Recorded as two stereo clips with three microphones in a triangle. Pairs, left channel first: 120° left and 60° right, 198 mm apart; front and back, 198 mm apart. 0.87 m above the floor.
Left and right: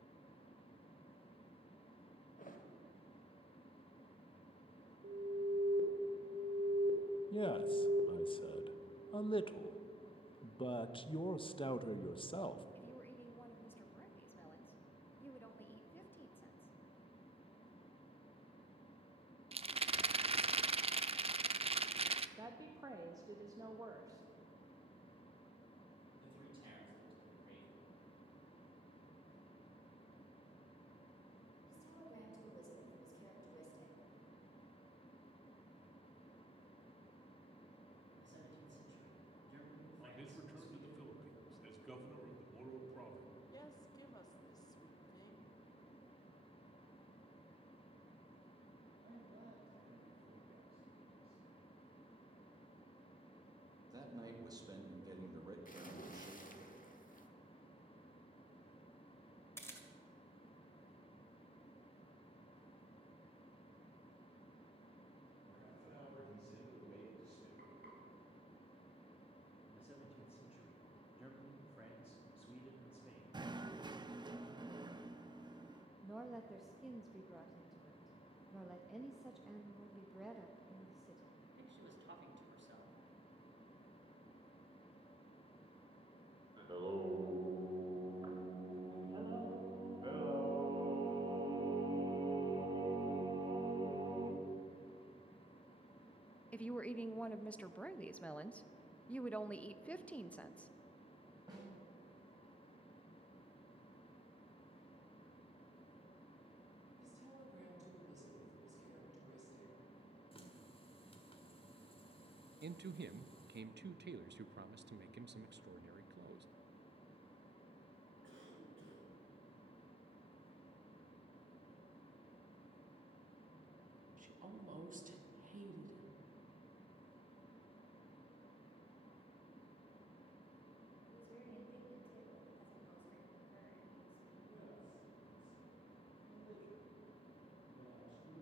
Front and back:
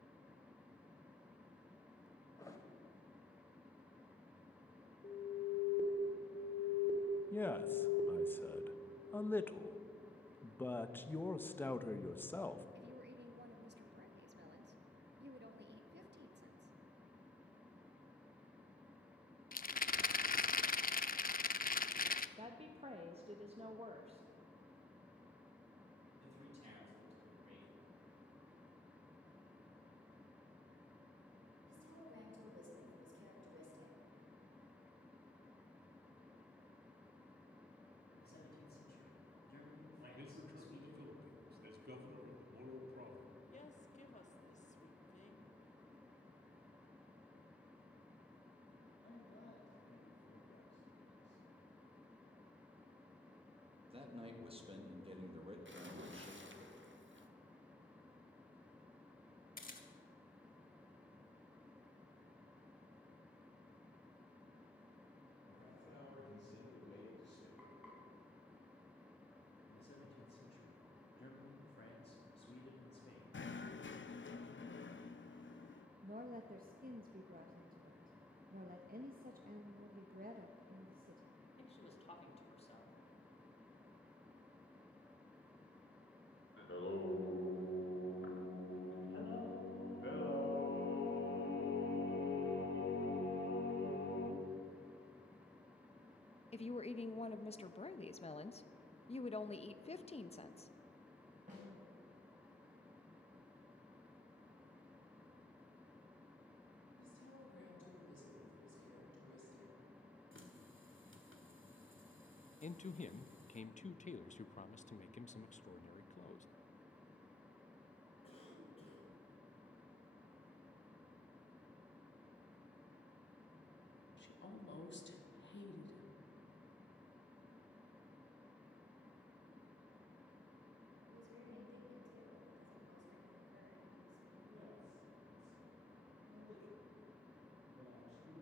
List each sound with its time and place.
2.4 s a thud: 70° left, 1.5 m
5.0 s an alarm: 40° right, 1.6 m
7.3 s a man speaking: 75° left, 0.7 m
12.8 s a woman speaking: 160° right, 1.3 m
19.5 s a rattle: 10° right, 0.5 m
22.4 s a woman speaking: 125° right, 0.9 m
26.2 s a man speaking: 125° right, 7.5 m
31.7 s a woman speaking: 160° right, 4 m
38.1 s a man speaking: 40° right, 5 m
40.0 s a man speaking: 150° right, 2.5 m
43.5 s a woman speaking: 50° left, 1.5 m
49.0 s a man speaking: 25° right, 1.8 m
53.9 s a man speaking: 125° right, 1.5 m
55.6 s a splash: 165° left, 1.2 m
59.6 s a camera shutter: 40° left, 1.7 m
65.5 s a man speaking: 35° right, 5.5 m
67.6 s frying: 95° right, 5 m
69.7 s a man speaking: 25° left, 1.9 m
73.3 s knocking: 10° left, 0.6 m
76.0 s a woman speaking: 150° right, 0.8 m
81.6 s a man speaking: 60° right, 2 m
86.6 s singing: 5° left, 2.5 m
96.5 s a woman speaking: 40° left, 0.7 m
101.5 s a snare drum: 130° right, 5.5 m
107.0 s a woman speaking: 5° right, 6.5 m
110.3 s a running tap: straight behind, 1.6 m
112.6 s a man speaking: 50° right, 0.5 m
118.2 s a cough: 60° right, 4.5 m
124.2 s a woman speaking: 15° right, 1.4 m
131.1 s a woman speaking: 160° right, 4 m
134.4 s a man speaking: 125° right, 6.5 m